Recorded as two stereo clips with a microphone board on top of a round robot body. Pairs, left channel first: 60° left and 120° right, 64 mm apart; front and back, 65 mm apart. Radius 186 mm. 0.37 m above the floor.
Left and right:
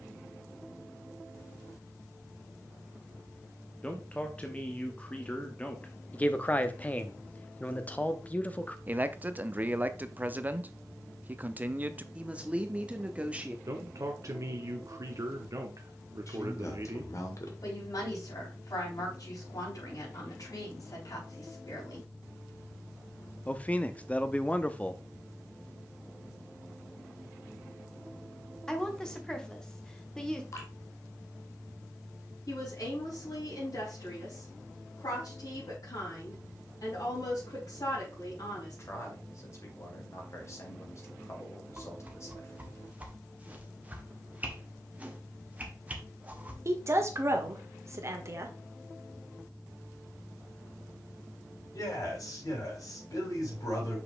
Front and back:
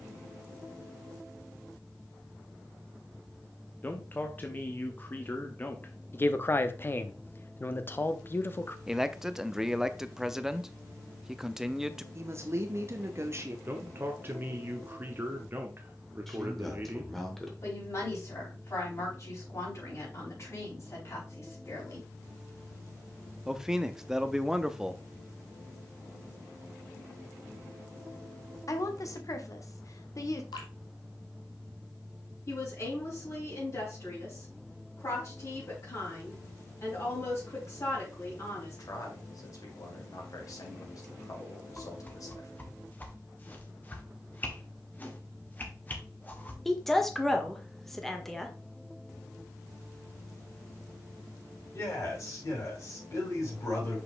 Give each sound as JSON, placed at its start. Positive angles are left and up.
{"t": 3.8, "sound": "a man speaking", "azimuth_deg": 15, "distance_m": 1.2}
{"t": 6.1, "sound": "a man speaking", "azimuth_deg": 15, "distance_m": 0.9}
{"t": 8.9, "sound": "a man speaking", "azimuth_deg": -105, "distance_m": 0.8}
{"t": 12.2, "sound": "a woman speaking", "azimuth_deg": 180, "distance_m": 1.0}
{"t": 13.7, "sound": "a man speaking", "azimuth_deg": -130, "distance_m": 1.2}
{"t": 16.3, "sound": "a man speaking", "azimuth_deg": 85, "distance_m": 2.0}
{"t": 17.6, "sound": "a woman speaking", "azimuth_deg": 45, "distance_m": 4.5}
{"t": 23.5, "sound": "a man speaking", "azimuth_deg": 105, "distance_m": 0.8}
{"t": 28.7, "sound": "a woman speaking", "azimuth_deg": -15, "distance_m": 1.6}
{"t": 30.5, "sound": "dripping", "azimuth_deg": 15, "distance_m": 1.0}
{"t": 32.5, "sound": "a woman speaking", "azimuth_deg": 35, "distance_m": 4.0}
{"t": 38.7, "sound": "a man speaking", "azimuth_deg": 20, "distance_m": 2.5}
{"t": 41.8, "sound": "a whoosh", "azimuth_deg": -60, "distance_m": 1.5}
{"t": 46.6, "sound": "a woman speaking", "azimuth_deg": -85, "distance_m": 1.7}
{"t": 51.7, "sound": "a man speaking", "azimuth_deg": 40, "distance_m": 4.5}